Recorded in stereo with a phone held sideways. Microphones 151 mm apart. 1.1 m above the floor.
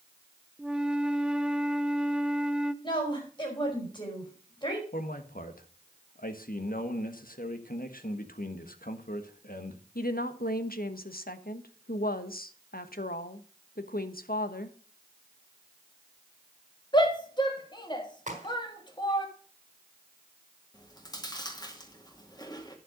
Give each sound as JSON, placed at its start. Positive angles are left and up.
{"t": 0.6, "sound": "a flute", "side_deg": -5, "distance_m": 0.6}
{"t": 2.8, "sound": "a woman speaking", "side_deg": 30, "distance_m": 5.0}
{"t": 4.9, "sound": "a man speaking", "side_deg": 70, "distance_m": 1.4}
{"t": 9.9, "sound": "a woman speaking", "side_deg": 75, "distance_m": 1.1}
{"t": 16.9, "sound": "a shout", "side_deg": 30, "distance_m": 2.5}
{"t": 18.3, "sound": "a crack", "side_deg": -55, "distance_m": 3.5}
{"t": 20.7, "sound": "chewing", "side_deg": 25, "distance_m": 2.0}